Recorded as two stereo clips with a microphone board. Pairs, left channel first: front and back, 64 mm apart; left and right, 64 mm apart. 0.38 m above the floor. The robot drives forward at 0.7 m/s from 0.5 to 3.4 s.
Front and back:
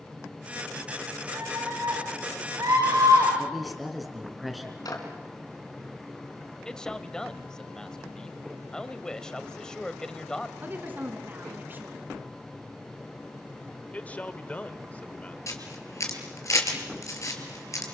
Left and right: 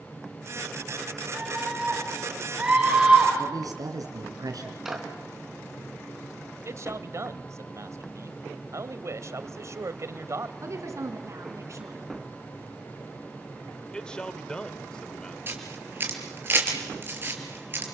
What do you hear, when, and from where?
1.3 s a scream: 155° right, 7.5 m; by 3.3 s 160° right, 9 m
3.4 s a man speaking: 90° right, 4.5 m
4.8 s a clap: 5° right, 4 m
6.7 s a man speaking: 75° right, 1.6 m
10.6 s a woman speaking: 120° right, 4.5 m
13.9 s a man speaking: 30° left, 1.5 m
15.5 s a camera shutter: 35° right, 4.5 m